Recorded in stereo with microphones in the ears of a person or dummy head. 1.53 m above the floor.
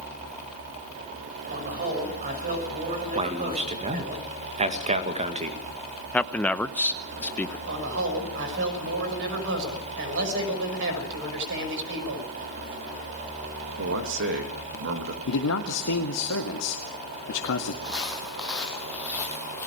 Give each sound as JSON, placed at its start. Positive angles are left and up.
{"t": 1.5, "sound": "a man speaking", "side_deg": -40, "distance_m": 6.5}
{"t": 3.1, "sound": "a man speaking", "side_deg": -30, "distance_m": 1.9}
{"t": 6.1, "sound": "a man speaking", "side_deg": 10, "distance_m": 0.8}
{"t": 7.7, "sound": "a man speaking", "side_deg": -65, "distance_m": 6.5}
{"t": 13.8, "sound": "a man speaking", "side_deg": -60, "distance_m": 2.5}
{"t": 15.3, "sound": "a man speaking", "side_deg": 75, "distance_m": 1.9}
{"t": 17.8, "sound": "footsteps", "side_deg": 0, "distance_m": 3.5}